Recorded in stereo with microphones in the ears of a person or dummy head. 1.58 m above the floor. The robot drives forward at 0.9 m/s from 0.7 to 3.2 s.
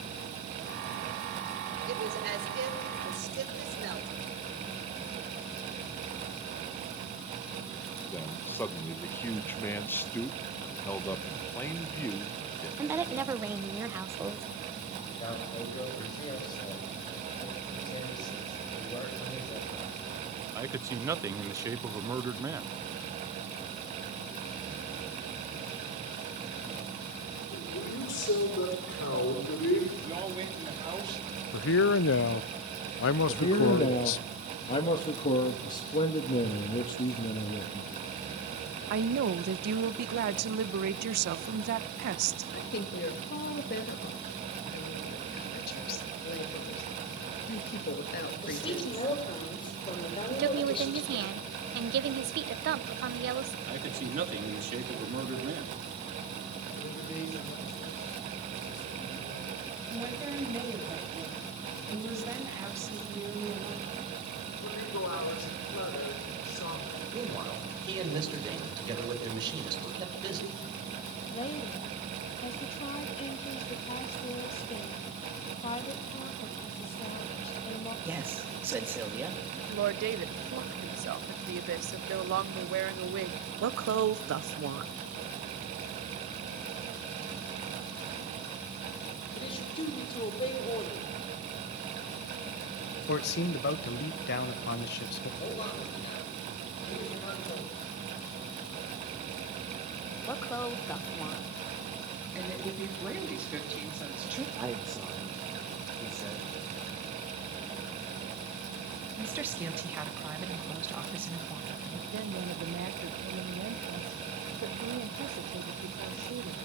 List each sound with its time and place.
1.9 s a woman speaking: 60° right (ahead or behind), 6 m; by 4.2 s 70° right (ahead or behind), 5.5 m
8.1 s a man speaking: 15° left (ahead or behind), 1.3 m
12.8 s a woman speaking: 15° right (ahead or behind), 1.7 m
15.2 s a man speaking: 25° left (ahead or behind), 8.5 m
20.5 s a man speaking: 15° right (ahead or behind), 0.7 m
27.5 s a man speaking: 75° left (ahead or behind), 5 m
30.0 s a man speaking: 25° right (ahead or behind), 3.5 m
31.5 s a man speaking: 65° left (ahead or behind), 0.6 m
33.3 s a man speaking: 35° left (ahead or behind), 1.9 m
38.9 s a woman speaking: 60° right (ahead or behind), 1.2 m
42.5 s a woman speaking: 55° left (ahead or behind), 3 m
48.4 s a woman speaking: 30° left (ahead or behind), 6.5 m
50.3 s a woman speaking: 60° right (ahead or behind), 1.2 m
53.7 s a man speaking: 45° right (ahead or behind), 4.5 m
56.8 s a man speaking: 45° left (ahead or behind), 7 m
59.9 s a woman speaking: 20° right (ahead or behind), 7.5 m
64.5 s a woman speaking: 85° left, 6.5 m
67.1 s a man speaking: 30° right (ahead or behind), 7.5 m
71.3 s a woman speaking: 35° left (ahead or behind), 2 m
78.0 s a man speaking: 15° right (ahead or behind), 2 m
79.7 s a woman speaking: 60° right (ahead or behind), 0.9 m
83.6 s a woman speaking: 75° right (ahead or behind), 1.0 m
89.3 s a man speaking: 35° left (ahead or behind), 4 m
93.1 s a man speaking: 60° left (ahead or behind), 1.3 m
95.4 s a man speaking: 35° left (ahead or behind), 8.5 m
100.3 s a woman speaking: 15° left (ahead or behind), 1.1 m
102.3 s a woman speaking: 10° right (ahead or behind), 4 m
104.5 s a man speaking: 20° right (ahead or behind), 2 m
109.2 s a woman speaking: 10° right (ahead or behind), 1.8 m
112.1 s a woman speaking: 65° right (ahead or behind), 0.9 m